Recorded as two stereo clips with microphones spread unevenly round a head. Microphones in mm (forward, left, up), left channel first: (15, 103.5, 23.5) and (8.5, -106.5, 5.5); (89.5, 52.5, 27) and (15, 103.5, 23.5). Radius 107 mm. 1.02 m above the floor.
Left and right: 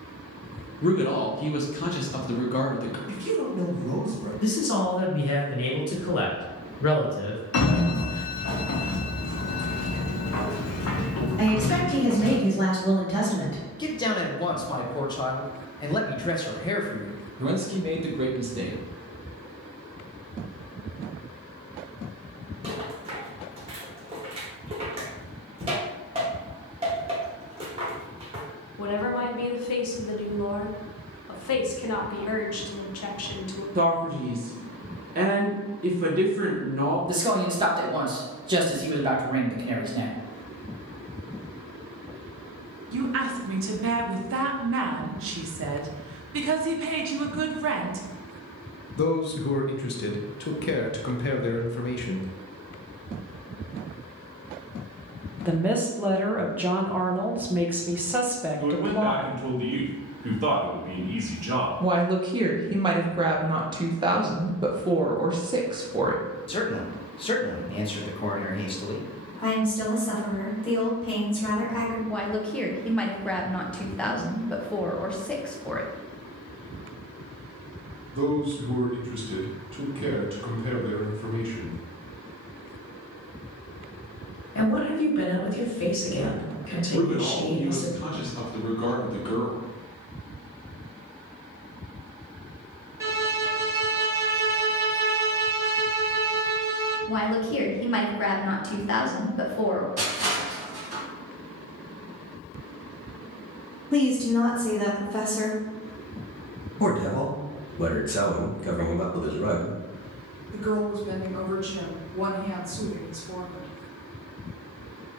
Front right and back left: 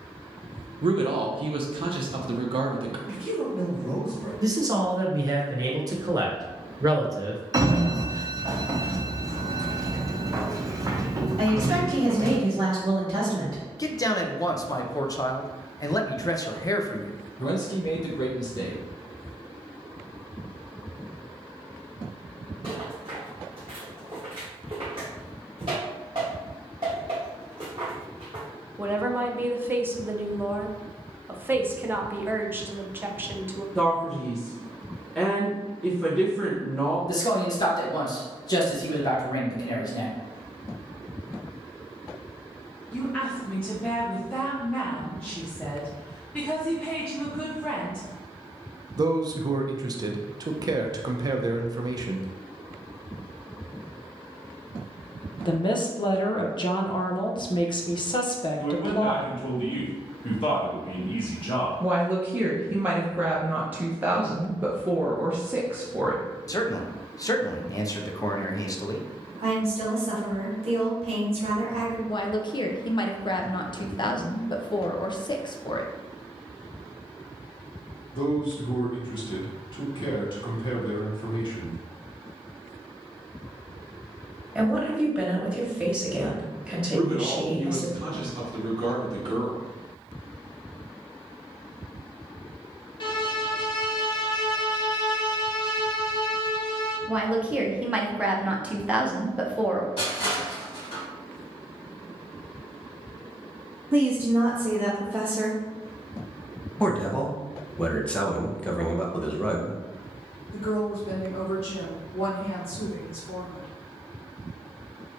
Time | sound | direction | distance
0.8 | a man speaking | 145° left | 0.6 m
3.1 | a man speaking | 135° right | 1.0 m
4.4 | a man speaking | 100° left | 0.9 m
7.5 | a sliding door | 95° left | 0.6 m
11.4 | a woman speaking | 140° left | 0.9 m
13.8 | a man speaking | 15° left | 0.5 m
17.4 | a man speaking | 50° right | 0.7 m
22.6 | a rattle | 155° right | 0.8 m
28.8 | a woman speaking | 80° left | 0.7 m
33.8 | a man speaking | 125° right | 1.0 m
37.1 | a man speaking | 40° right | 0.8 m
42.9 | a woman speaking | 115° right | 0.6 m
49.0 | a man speaking | 115° left | 0.5 m
55.5 | a woman speaking | 15° right | 0.6 m
58.6 | a man speaking | 45° right | 1.3 m
61.8 | a woman speaking | 150° right | 0.5 m
66.5 | a man speaking | 20° left | 0.6 m
69.4 | a woman speaking | 155° left | 1.1 m
72.1 | a woman speaking | straight ahead | 0.6 m
78.1 | a man speaking | 35° right | 1.2 m
84.5 | a woman speaking | 70° left | 1.5 m
86.9 | a man speaking | 155° left | 0.9 m
93.0 | a violin | 20° right | 0.8 m
97.1 | a woman speaking | 70° left | 0.7 m
100.0 | crushing | 30° right | 2.0 m
103.9 | a woman speaking | straight behind | 0.7 m
106.8 | a man speaking | 45° left | 0.8 m
110.5 | a woman speaking | 30° right | 1.3 m